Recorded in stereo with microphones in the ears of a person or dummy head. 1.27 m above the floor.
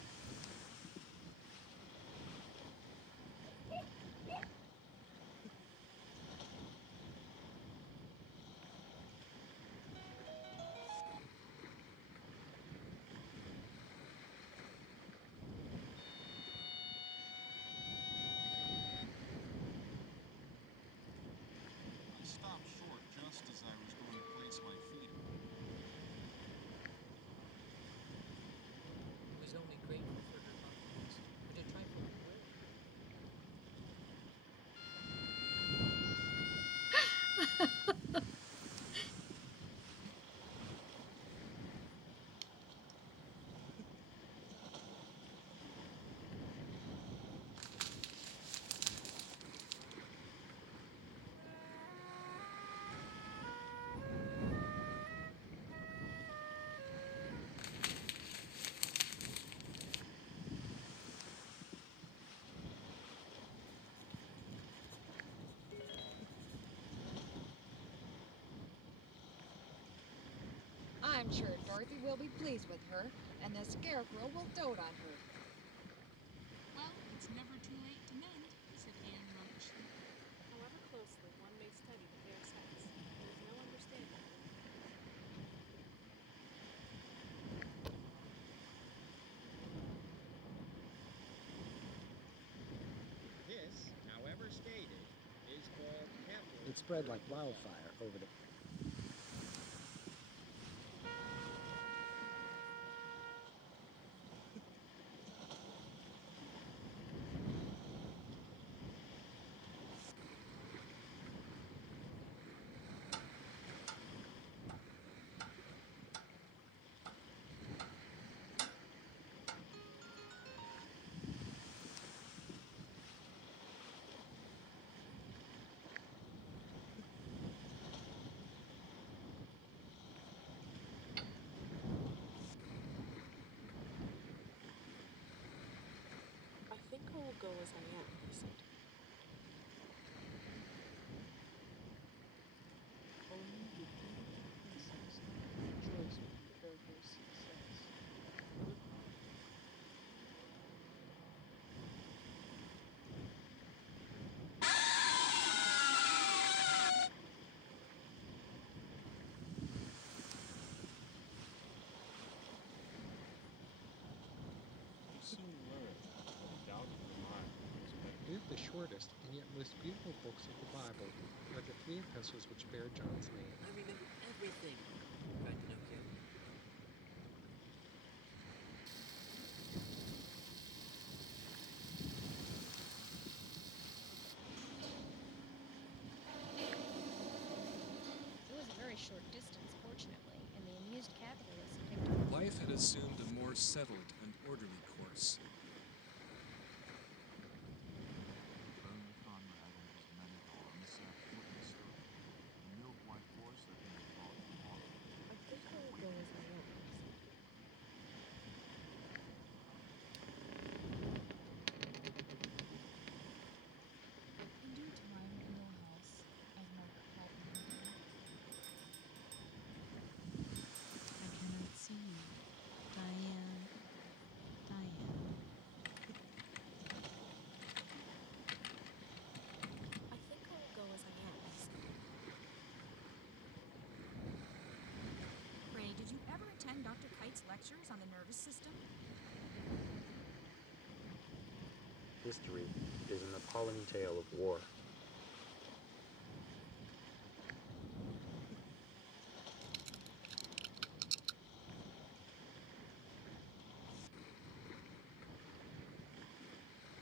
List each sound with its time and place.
3.4 s a dog barking: 5° left (ahead or behind)
9.9 s a piano: 35° right (ahead or behind)
16.0 s a violin: 30° left (ahead or behind)
22.1 s a man speaking: 90° right
24.1 s a clink: 30° left (ahead or behind)
29.3 s a man speaking: 85° right
34.8 s a violin: 45° left (ahead or behind)
36.9 s a giggle: 5° left (ahead or behind)
40.0 s a snare drum: 45° right (ahead or behind)
42.4 s dripping: 85° right
47.6 s crumpling: 80° right
51.4 s a flute: 55° right (ahead or behind)
57.6 s crumpling: 50° left (ahead or behind)
63.7 s writing: 15° left (ahead or behind)
65.7 s a ringtone: 60° left (ahead or behind)
71.0 s a woman speaking: 30° right (ahead or behind)
76.7 s a woman speaking: 75° right (ahead or behind)
80.5 s a woman speaking: 30° right (ahead or behind)
87.8 s a thud: centre (ahead or behind)
93.5 s a man speaking: 40° right (ahead or behind)
96.7 s a man speaking: 10° left (ahead or behind)
101.0 s a trumpet: 50° right (ahead or behind)
113.1 s tapping: 70° right (ahead or behind)
119.7 s a piano: 80° right
131.2 s a piano: 50° right (ahead or behind)
136.7 s a woman speaking: 25° right (ahead or behind)
143.3 s a woman speaking: 20° left (ahead or behind)
154.6 s a scream: 60° left (ahead or behind)
165.1 s a man speaking: 35° left (ahead or behind)
168.3 s a man speaking: 5° right (ahead or behind)
173.6 s a man speaking: 50° right (ahead or behind)
178.9 s frying: 20° right (ahead or behind)
184.4 s a sliding door: 35° right (ahead or behind)
188.5 s a woman speaking: centre (ahead or behind)
192.3 s a man speaking: 65° left (ahead or behind)
198.8 s a man speaking: 20° right (ahead or behind)
205.3 s a woman speaking: 55° right (ahead or behind)
210.1 s a squeak: 50° right (ahead or behind)
214.6 s a woman speaking: 60° right (ahead or behind)
217.5 s a bell: 80° right
221.2 s a woman speaking: 65° left (ahead or behind)
225.8 s typing on a keyboard: 50° left (ahead or behind)
230.1 s a woman speaking: 65° right (ahead or behind)
235.7 s a woman speaking: 65° right (ahead or behind)
242.2 s a man speaking: 15° left (ahead or behind)
249.6 s a crack: 85° right